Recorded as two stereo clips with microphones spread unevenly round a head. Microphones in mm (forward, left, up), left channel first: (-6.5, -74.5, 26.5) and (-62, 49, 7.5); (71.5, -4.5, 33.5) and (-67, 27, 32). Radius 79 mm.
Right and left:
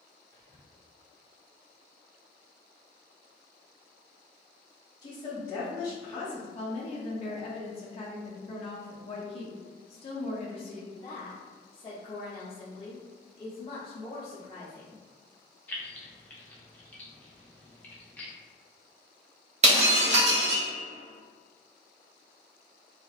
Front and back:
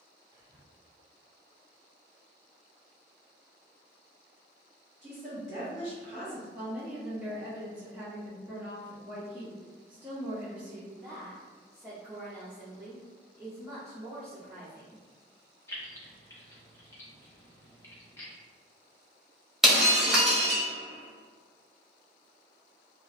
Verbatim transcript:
She's so devilish positive. While many of them bear evidence of having been thrown off at White Keep, still more intercede. That, said Coronel simply, is much more surprising.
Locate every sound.
0.3 s whispering: 130° right, 1.3 m
5.0 s a woman speaking: 125° right, 1.3 m
6.5 s a woman speaking: 110° right, 1.0 m
10.9 s a woman speaking: 120° right, 1.0 m
15.7 s keys jangling: 45° right, 0.5 m
19.6 s breaking glass: 80° left, 1.0 m